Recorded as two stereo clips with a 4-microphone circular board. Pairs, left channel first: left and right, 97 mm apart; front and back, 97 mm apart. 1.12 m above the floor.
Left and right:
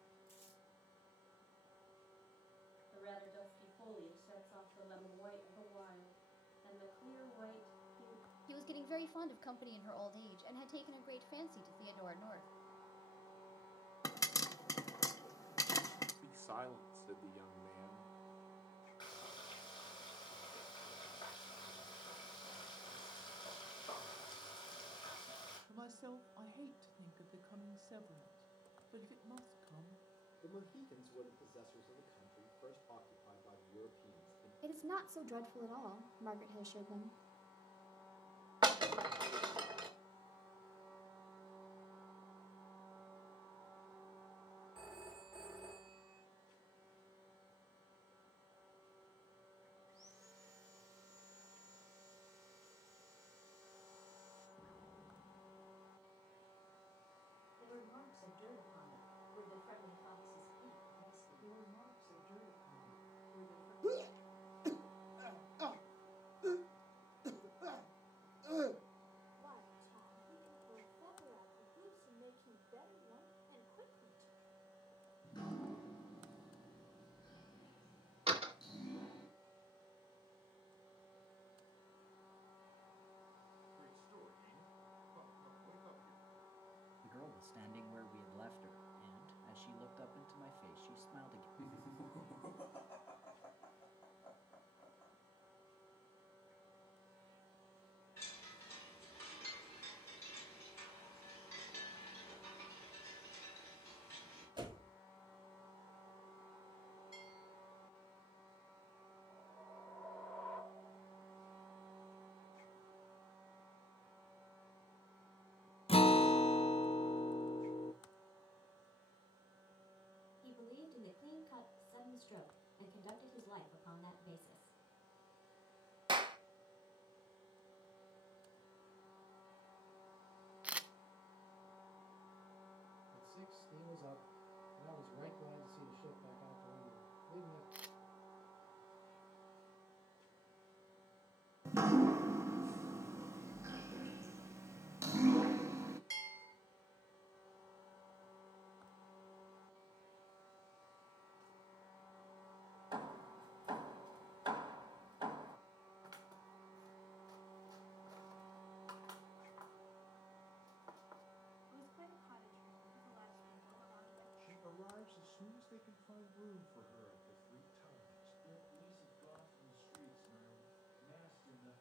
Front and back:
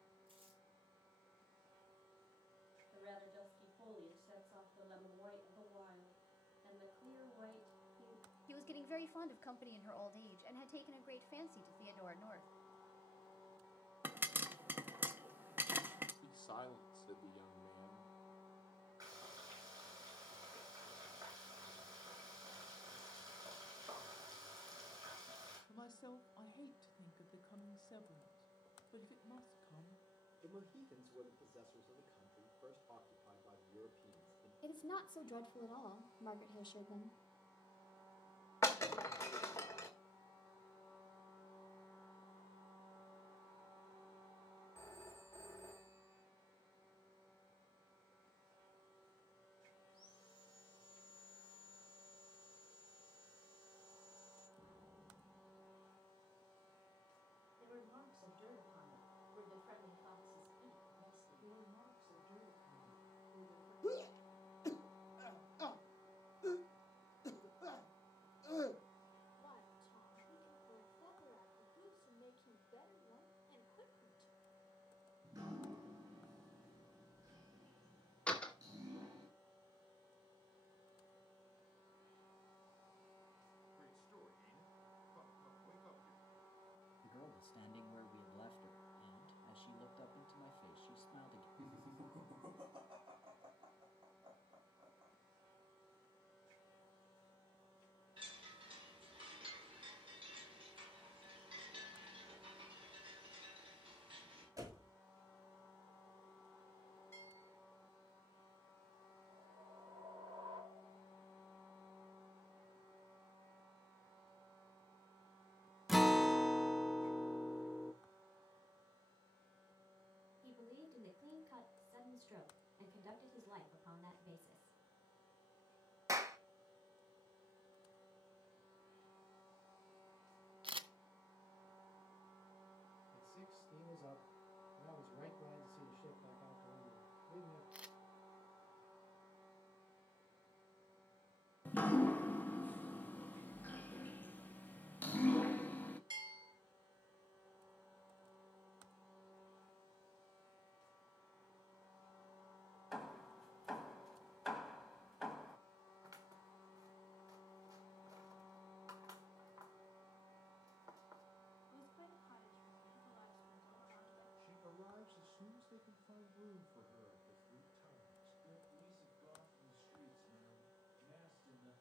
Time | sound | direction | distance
0.3 | crumpling | 155° left | 8.5 m
2.9 | a woman speaking | 165° left | 7.5 m
8.5 | a woman speaking | 55° left | 0.8 m
14.0 | a pop | 120° left | 0.5 m
16.2 | a man speaking | 30° right | 0.9 m
19.0 | frying | 130° left | 7 m
25.7 | a woman speaking | 40° right | 0.9 m
30.4 | a man speaking | 120° left | 1.2 m
34.6 | a woman speaking | 35° right | 1.1 m
38.6 | breaking glass | 55° right | 1.6 m
44.8 | a phone ringing | 60° right | 1.6 m
49.9 | sawing | 35° right | 1.7 m
54.6 | an explosion | 175° left | 0.9 m
57.6 | a woman speaking | 150° left | 5 m
61.4 | a woman speaking | 165° left | 3.5 m
63.8 | a shout | 45° right | 0.9 m
69.4 | a woman speaking | 35° right | 4.5 m
75.2 | dripping | 135° left | 7.5 m
78.3 | a door slam | 75° right | 1.6 m
83.8 | a man speaking | 85° right | 5 m
87.0 | a man speaking | 25° right | 1.4 m
91.6 | laughter | 160° left | 6.5 m
98.2 | a chime | 155° left | 7.5 m
104.6 | a door slam | 125° right | 1.9 m
107.1 | a bell | 65° right | 3 m
109.3 | a whoosh | 170° left | 1.5 m
115.9 | a guitar | 90° left | 0.5 m
120.4 | a woman speaking | 130° left | 3 m
126.1 | a clap | 125° right | 0.9 m
130.6 | a camera shutter | 165° right | 0.5 m
133.1 | a man speaking | 85° right | 3 m
137.7 | a camera shutter | 130° right | 0.6 m
141.7 | dripping | 55° right | 0.5 m
146.1 | a bell | 145° left | 1.9 m
152.9 | hammering | 90° right | 1.4 m
156.0 | scissors | 130° right | 1.4 m
161.7 | a woman speaking | 40° right | 3.5 m
164.4 | a man speaking | 170° left | 1.5 m
168.4 | a man speaking | 170° left | 6.5 m